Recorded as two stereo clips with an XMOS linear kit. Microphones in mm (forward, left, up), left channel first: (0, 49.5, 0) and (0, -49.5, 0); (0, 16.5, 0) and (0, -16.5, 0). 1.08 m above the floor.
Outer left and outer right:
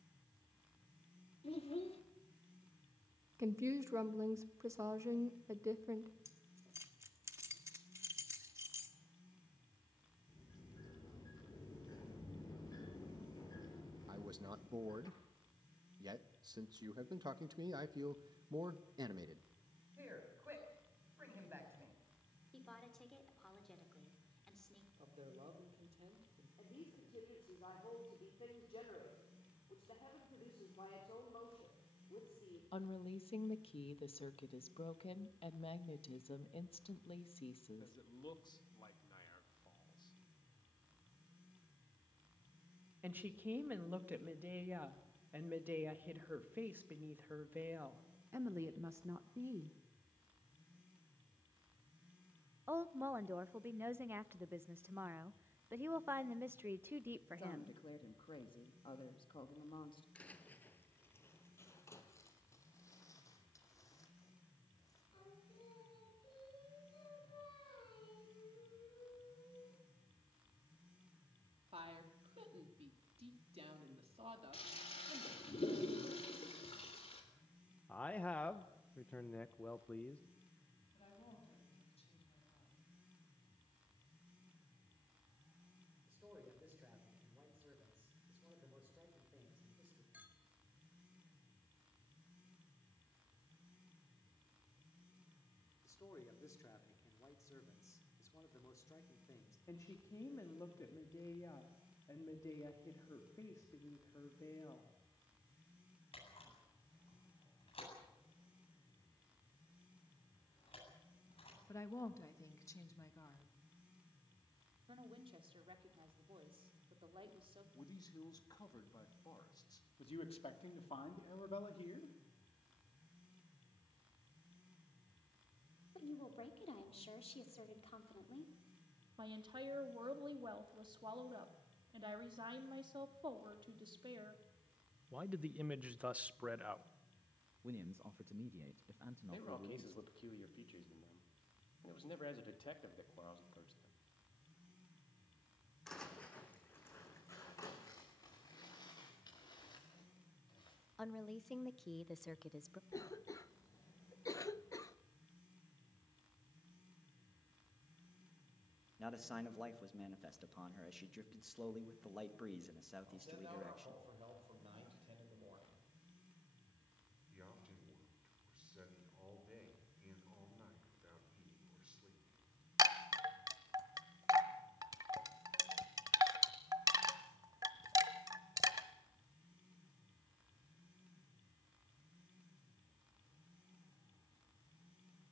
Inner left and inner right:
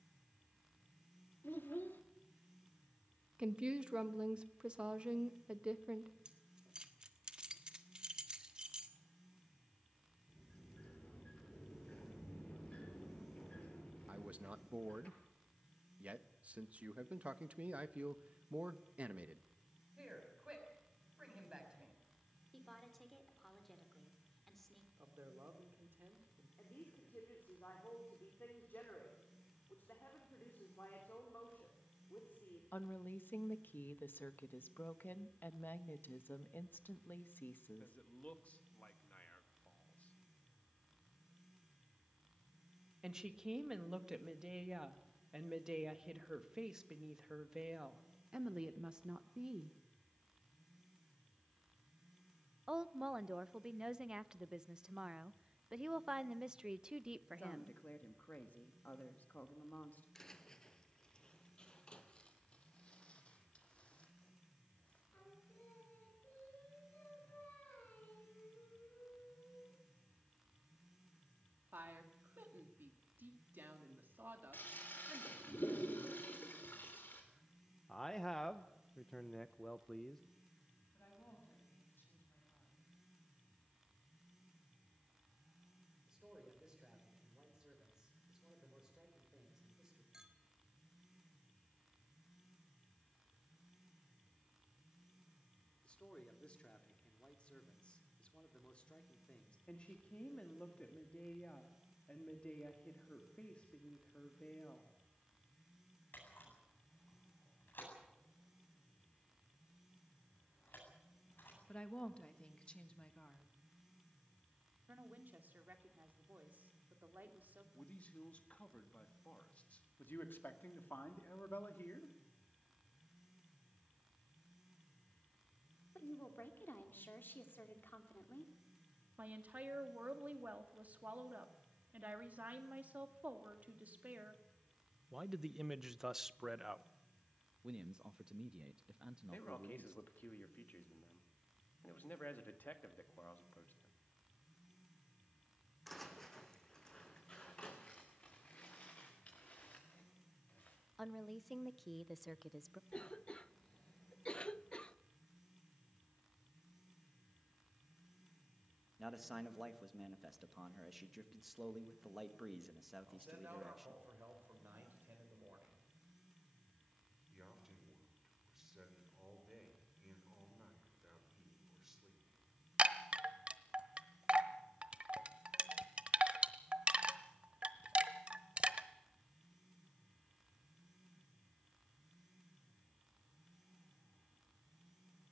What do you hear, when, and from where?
1.4 s a child speaking: 85° left, 2.0 m
3.4 s a woman speaking: 30° right (ahead or behind), 0.9 m
6.2 s keys jangling: 30° right (ahead or behind), 1.3 m
10.3 s a sliding door: 40° left (ahead or behind), 4.5 m
14.1 s a man speaking: 45° right (ahead or behind), 1.0 m
20.0 s a man speaking: 25° right (ahead or behind), 6 m
22.5 s a woman speaking: 5° left (ahead or behind), 3.5 m
25.0 s a man speaking: 90° right, 2.5 m
26.6 s a woman speaking: 70° left (ahead or behind), 3.5 m
32.7 s a woman speaking: 70° left (ahead or behind), 1.0 m
37.8 s a man speaking: 45° left (ahead or behind), 1.7 m
43.0 s a woman speaking: 20° right (ahead or behind), 1.5 m
48.3 s a woman speaking: 30° right (ahead or behind), 0.8 m
52.7 s a woman speaking: 25° right (ahead or behind), 0.7 m
57.4 s a woman speaking: 60° left (ahead or behind), 1.3 m
60.1 s footsteps: 15° left (ahead or behind), 1.2 m; by 65.0 s 35° left (ahead or behind), 4 m
65.1 s singing: 55° left (ahead or behind), 6.5 m
71.7 s a woman speaking: 80° right, 2 m
74.5 s a toilet flushing: 85° left, 4 m
77.9 s a man speaking: 15° left (ahead or behind), 0.7 m
80.9 s a woman speaking: 85° left, 7.5 m
86.1 s a man speaking: 10° right (ahead or behind), 4.5 m
90.1 s a clink: 15° right (ahead or behind), 2.0 m
95.8 s a man speaking: 30° left (ahead or behind), 2.5 m
99.7 s a woman speaking: 35° left (ahead or behind), 2 m
106.1 s a camera shutter: 70° left (ahead or behind), 8.5 m
111.7 s a woman speaking: 30° left (ahead or behind), 1.6 m
114.9 s a woman speaking: 65° right (ahead or behind), 2.5 m
117.7 s a man speaking: 40° left (ahead or behind), 1.5 m
120.0 s a man speaking: 75° left (ahead or behind), 2 m
126.0 s a woman speaking: 85° left, 2.5 m
129.2 s a woman speaking: 55° right (ahead or behind), 2 m
135.1 s a man speaking: 15° right (ahead or behind), 0.7 m
137.6 s a man speaking: 25° right (ahead or behind), 0.5 m
139.3 s a man speaking: 60° left (ahead or behind), 1.7 m
145.9 s footsteps: 5° left (ahead or behind), 2 m; by 150.8 s 50° left (ahead or behind), 6 m
151.0 s a woman speaking: centre (ahead or behind), 0.6 m
152.9 s a cough: 35° left (ahead or behind), 0.6 m
159.0 s a man speaking: 5° right (ahead or behind), 1.5 m
163.1 s a man speaking: 90° right, 3.5 m
167.3 s a man speaking: 10° right (ahead or behind), 4.5 m
172.8 s a chime: 35° right (ahead or behind), 1.0 m